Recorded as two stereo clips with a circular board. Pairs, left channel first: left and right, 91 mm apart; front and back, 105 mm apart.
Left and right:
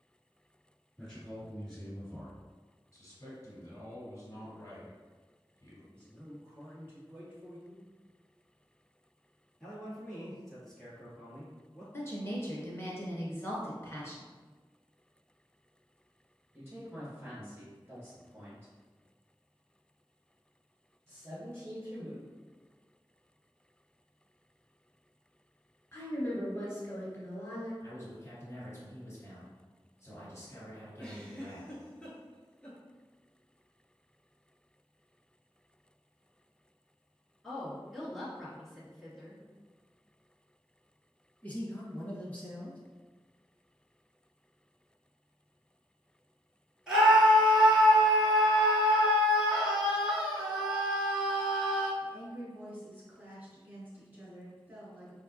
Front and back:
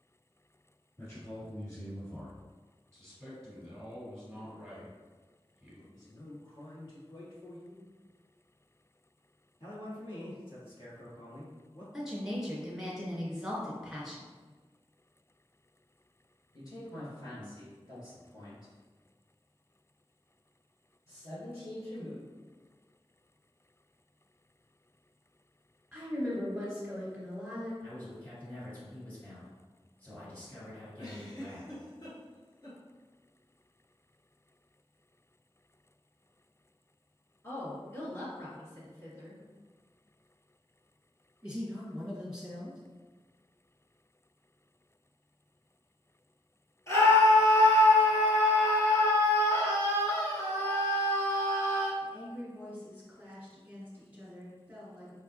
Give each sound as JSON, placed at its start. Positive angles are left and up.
{"t": 1.0, "sound": "a man speaking", "azimuth_deg": 0, "distance_m": 1.9}
{"t": 2.9, "sound": "a man speaking", "azimuth_deg": 90, "distance_m": 1.9}
{"t": 5.9, "sound": "a man speaking", "azimuth_deg": -30, "distance_m": 1.9}
{"t": 9.6, "sound": "a man speaking", "azimuth_deg": 5, "distance_m": 2.0}
{"t": 11.9, "sound": "a woman speaking", "azimuth_deg": 100, "distance_m": 1.2}
{"t": 16.5, "sound": "a woman speaking", "azimuth_deg": -35, "distance_m": 1.9}
{"t": 21.1, "sound": "a man speaking", "azimuth_deg": -45, "distance_m": 1.6}
{"t": 25.9, "sound": "a woman speaking", "azimuth_deg": 105, "distance_m": 1.9}
{"t": 27.8, "sound": "a man speaking", "azimuth_deg": 60, "distance_m": 1.9}
{"t": 31.0, "sound": "a giggle", "azimuth_deg": 15, "distance_m": 1.0}
{"t": 37.4, "sound": "a woman speaking", "azimuth_deg": 0, "distance_m": 1.6}
{"t": 41.4, "sound": "a man speaking", "azimuth_deg": 115, "distance_m": 1.3}
{"t": 46.9, "sound": "a scream", "azimuth_deg": -15, "distance_m": 1.9}
{"t": 52.0, "sound": "a woman speaking", "azimuth_deg": -130, "distance_m": 1.3}